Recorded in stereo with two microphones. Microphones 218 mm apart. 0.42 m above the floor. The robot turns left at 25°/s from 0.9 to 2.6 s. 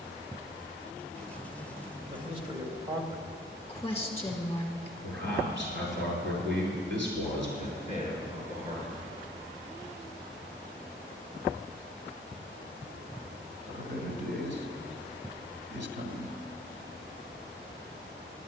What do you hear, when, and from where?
2.1 s a man speaking: 30° right (ahead or behind), 1.6 m; by 3.4 s 20° right (ahead or behind), 1.6 m
3.7 s a woman speaking: 15° left (ahead or behind), 1.8 m
5.0 s a man speaking: 65° right (ahead or behind), 6 m
7.6 s a man speaking: 30° right (ahead or behind), 6.5 m
13.7 s a man speaking: 60° right (ahead or behind), 2 m